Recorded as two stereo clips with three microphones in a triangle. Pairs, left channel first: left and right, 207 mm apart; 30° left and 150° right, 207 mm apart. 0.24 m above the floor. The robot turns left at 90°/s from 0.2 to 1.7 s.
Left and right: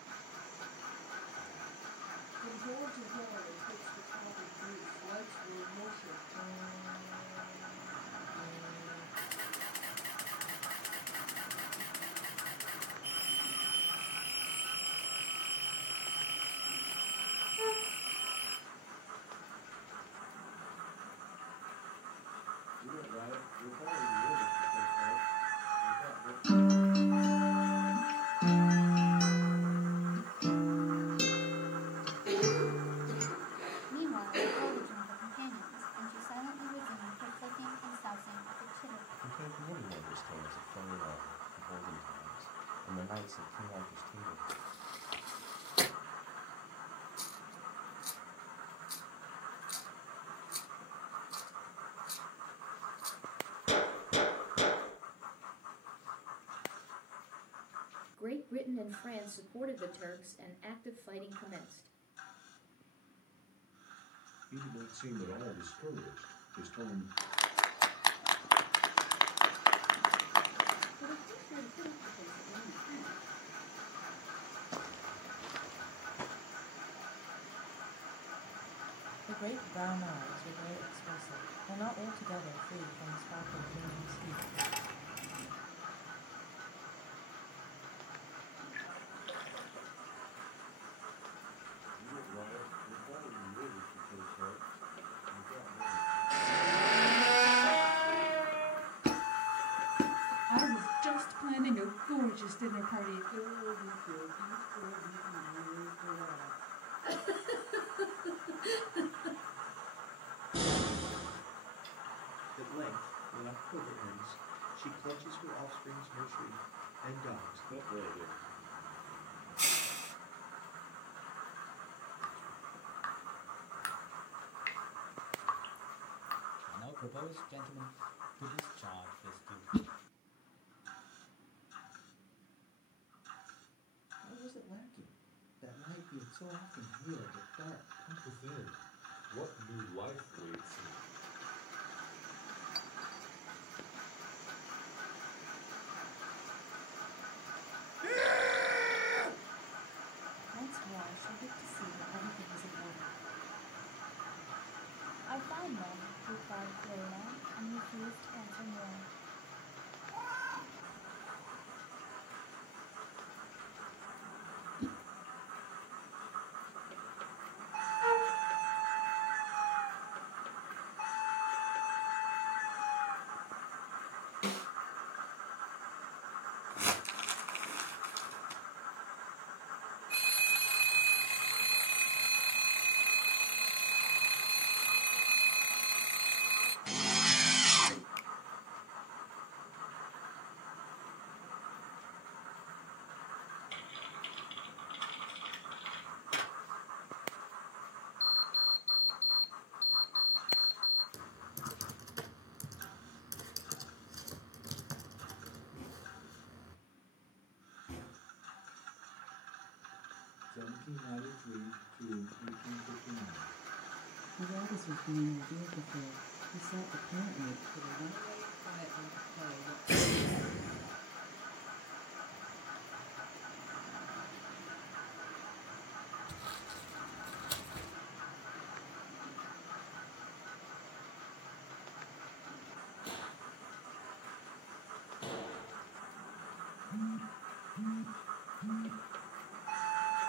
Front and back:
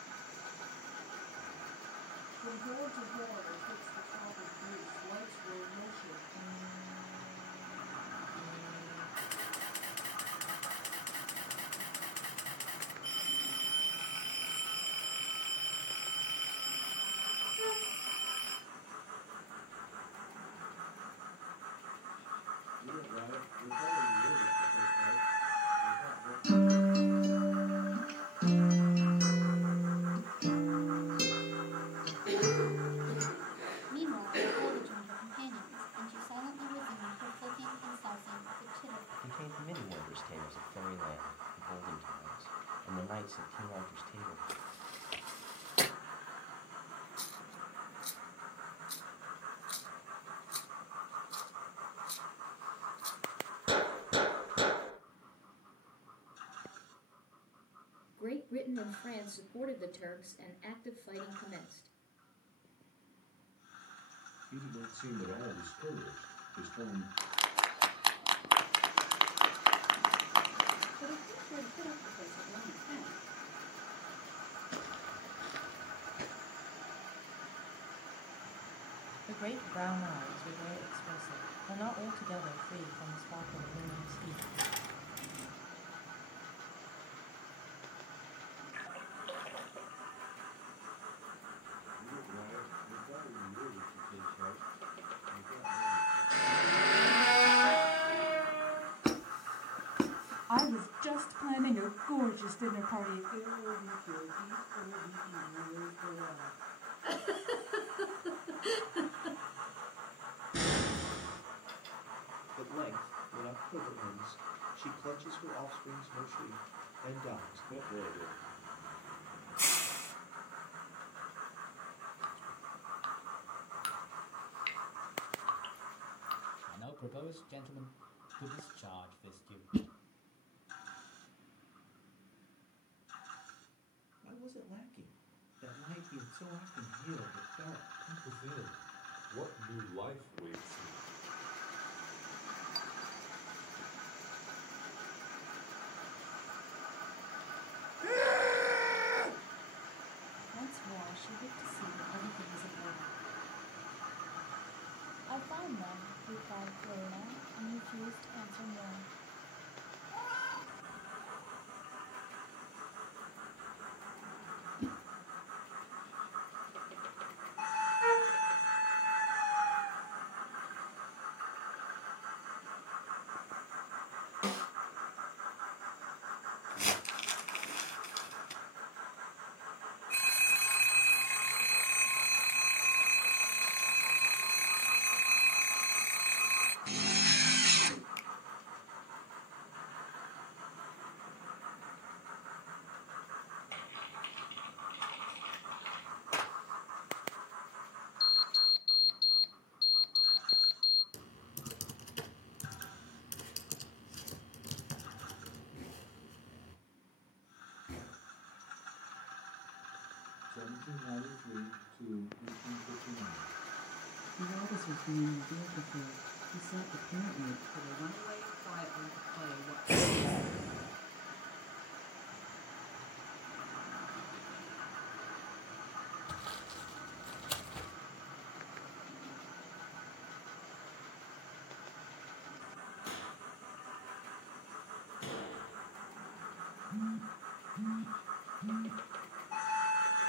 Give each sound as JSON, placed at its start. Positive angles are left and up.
{"t": 2.4, "sound": "a woman speaking", "azimuth_deg": -130, "distance_m": 6.5}
{"t": 6.3, "sound": "a guitar", "azimuth_deg": 155, "distance_m": 7.5}
{"t": 9.2, "sound": "a camera shutter", "azimuth_deg": 65, "distance_m": 1.2}
{"t": 13.0, "sound": "a phone ringing", "azimuth_deg": -170, "distance_m": 4.5}
{"t": 17.6, "sound": "a flute", "azimuth_deg": -170, "distance_m": 1.6}
{"t": 22.8, "sound": "a man speaking", "azimuth_deg": -170, "distance_m": 5.5}
{"t": 26.4, "sound": "a guitar", "azimuth_deg": 175, "distance_m": 3.0}
{"t": 32.2, "sound": "a cough", "azimuth_deg": -130, "distance_m": 4.0}
{"t": 33.9, "sound": "a woman speaking", "azimuth_deg": 160, "distance_m": 1.8}
{"t": 39.1, "sound": "a man speaking", "azimuth_deg": -45, "distance_m": 1.0}
{"t": 44.5, "sound": "chewing", "azimuth_deg": 160, "distance_m": 7.5}
{"t": 47.2, "sound": "a dropped coin", "azimuth_deg": 50, "distance_m": 1.0}
{"t": 53.7, "sound": "a gunshot", "azimuth_deg": 145, "distance_m": 1.5}
{"t": 58.2, "sound": "a woman speaking", "azimuth_deg": -10, "distance_m": 3.5}
{"t": 64.5, "sound": "a man speaking", "azimuth_deg": -125, "distance_m": 4.5}
{"t": 67.2, "sound": "a clap", "azimuth_deg": 155, "distance_m": 1.2}
{"t": 71.0, "sound": "a woman speaking", "azimuth_deg": 120, "distance_m": 5.5}
{"t": 74.7, "sound": "footsteps", "azimuth_deg": -165, "distance_m": 2.0}
{"t": 79.3, "sound": "a woman speaking", "azimuth_deg": 110, "distance_m": 1.0}
{"t": 83.4, "sound": "a dropped coin", "azimuth_deg": -135, "distance_m": 1.7}
{"t": 88.7, "sound": "a splash", "azimuth_deg": 110, "distance_m": 1.9}
{"t": 92.0, "sound": "a man speaking", "azimuth_deg": 180, "distance_m": 4.5}
{"t": 96.3, "sound": "a squeak", "azimuth_deg": -140, "distance_m": 5.0}
{"t": 99.0, "sound": "a squeak", "azimuth_deg": -60, "distance_m": 1.3}
{"t": 100.5, "sound": "a woman speaking", "azimuth_deg": -75, "distance_m": 1.6}
{"t": 103.3, "sound": "a woman speaking", "azimuth_deg": -110, "distance_m": 3.5}
{"t": 107.0, "sound": "a giggle", "azimuth_deg": 115, "distance_m": 3.0}
{"t": 110.5, "sound": "an explosion", "azimuth_deg": -150, "distance_m": 3.5}
{"t": 112.6, "sound": "a man speaking", "azimuth_deg": 85, "distance_m": 5.0}
{"t": 117.7, "sound": "a rattle", "azimuth_deg": -45, "distance_m": 2.0}
{"t": 122.2, "sound": "dripping", "azimuth_deg": 165, "distance_m": 1.2}
{"t": 126.7, "sound": "a man speaking", "azimuth_deg": 55, "distance_m": 1.3}
{"t": 129.7, "sound": "a whoosh", "azimuth_deg": 155, "distance_m": 0.6}
{"t": 134.2, "sound": "a man speaking", "azimuth_deg": 160, "distance_m": 4.5}
{"t": 138.2, "sound": "a man speaking", "azimuth_deg": 150, "distance_m": 7.5}
{"t": 142.8, "sound": "a clink", "azimuth_deg": -105, "distance_m": 1.8}
{"t": 148.0, "sound": "a scream", "azimuth_deg": -75, "distance_m": 3.0}
{"t": 150.5, "sound": "a woman speaking", "azimuth_deg": -20, "distance_m": 1.4}
{"t": 155.3, "sound": "a woman speaking", "azimuth_deg": -160, "distance_m": 1.2}
{"t": 160.1, "sound": "a cat meowing", "azimuth_deg": -25, "distance_m": 0.6}
{"t": 164.8, "sound": "a whoosh", "azimuth_deg": -105, "distance_m": 2.0}
{"t": 168.0, "sound": "a flute", "azimuth_deg": -40, "distance_m": 1.5}
{"t": 174.4, "sound": "a snare drum", "azimuth_deg": 130, "distance_m": 4.5}
{"t": 176.7, "sound": "crumpling", "azimuth_deg": -15, "distance_m": 2.5}
{"t": 180.1, "sound": "a phone ringing", "azimuth_deg": 95, "distance_m": 0.6}
{"t": 186.9, "sound": "a zipper", "azimuth_deg": 180, "distance_m": 0.6}
{"t": 188.2, "sound": "a finger snap", "azimuth_deg": 55, "distance_m": 0.7}
{"t": 193.7, "sound": "typing on a keyboard", "azimuth_deg": 105, "distance_m": 3.0}
{"t": 198.2, "sound": "an alarm clock", "azimuth_deg": -15, "distance_m": 0.7}
{"t": 201.1, "sound": "typing on a keyboard", "azimuth_deg": -20, "distance_m": 1.7}
{"t": 205.8, "sound": "knocking", "azimuth_deg": 50, "distance_m": 2.0}
{"t": 210.5, "sound": "a man speaking", "azimuth_deg": 150, "distance_m": 6.5}
{"t": 214.4, "sound": "a woman speaking", "azimuth_deg": -40, "distance_m": 3.0}
{"t": 217.7, "sound": "a woman speaking", "azimuth_deg": -55, "distance_m": 2.5}
{"t": 219.9, "sound": "an explosion", "azimuth_deg": 105, "distance_m": 1.4}
{"t": 226.3, "sound": "sawing", "azimuth_deg": -55, "distance_m": 2.5}
{"t": 233.1, "sound": "a gunshot", "azimuth_deg": 25, "distance_m": 2.0}
{"t": 236.9, "sound": "a phone buzzing", "azimuth_deg": 130, "distance_m": 2.0}